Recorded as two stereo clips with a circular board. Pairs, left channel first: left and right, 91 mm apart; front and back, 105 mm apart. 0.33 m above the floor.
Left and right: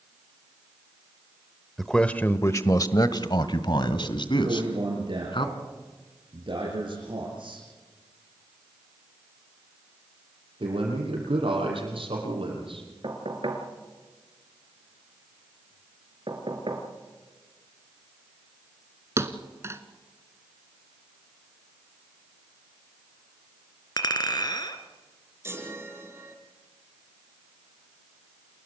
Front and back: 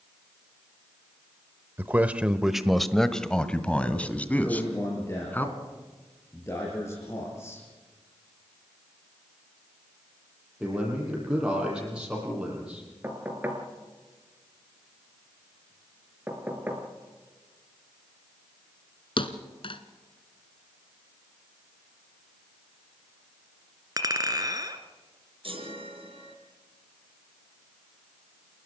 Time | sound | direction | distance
1.8 | a man speaking | straight behind | 0.9 m
4.5 | a man speaking | 65° right | 6.5 m
10.6 | a man speaking | 100° right | 8.5 m
13.0 | knocking | 110° right | 3.5 m
19.2 | a thud | 30° right | 1.5 m
24.0 | a clink | 130° left | 2.5 m
25.4 | a chime | 150° right | 4.5 m